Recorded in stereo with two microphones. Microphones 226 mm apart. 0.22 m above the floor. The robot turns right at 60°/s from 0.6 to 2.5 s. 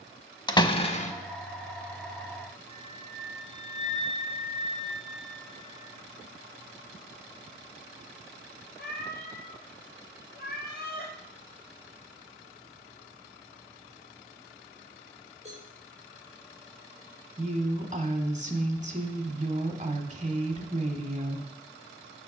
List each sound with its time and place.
0.5 s a door slam: 35° left, 0.8 m; by 1.1 s 70° left, 0.8 m
2.7 s a flute: 30° left (ahead or behind), 2 m
8.8 s a cat meowing: 45° left (ahead or behind), 3 m
15.4 s a cowbell: 30° right (ahead or behind), 3.5 m
17.4 s a woman speaking: 35° right (ahead or behind), 1.2 m